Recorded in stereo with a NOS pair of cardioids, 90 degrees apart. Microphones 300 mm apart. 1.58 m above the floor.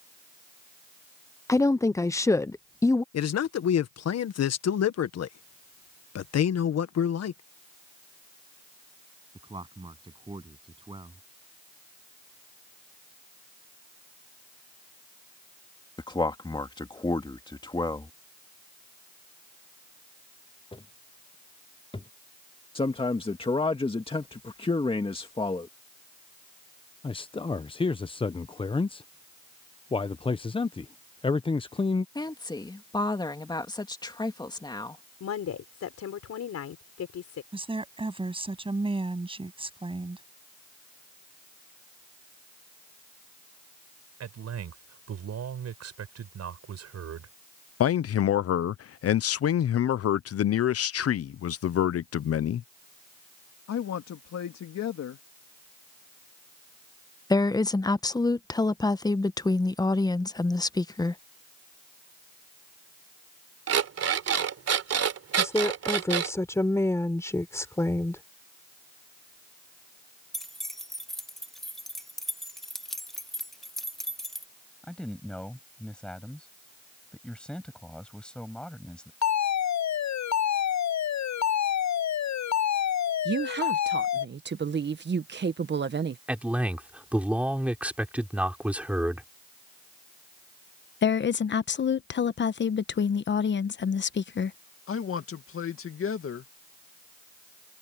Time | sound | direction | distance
1.5 | a woman speaking | 10° left | ?
3.1 | a man speaking | 55° left | ?
9.3 | a man speaking | 15° right | ?
16.0 | a man speaking | 15° left | ?
20.7 | footsteps | 15° left | ?
22.8 | a man speaking | 15° left | ?
27.0 | a man speaking | 15° left | ?
32.1 | a woman speaking | 15° left | ?
35.2 | a woman speaking | 60° left | ?
37.5 | a woman speaking | 20° right | ?
44.2 | a man speaking | 60° right | ?
47.8 | a man speaking | 50° left | ?
53.7 | a man speaking | 60° left | ?
57.3 | a woman speaking | 15° left | ?
63.7 | an alarm clock | 55° right | ?
65.4 | a woman speaking | 10° left | ?
70.3 | keys jangling | straight ahead | ?
74.8 | a man speaking | 5° left | ?
79.2 | a fire alarm | 65° left | ?
83.2 | a woman speaking | 35° right | ?
86.3 | a man speaking | 5° right | ?
91.0 | a woman speaking | 40° left | ?
94.9 | a man speaking | 45° left | ?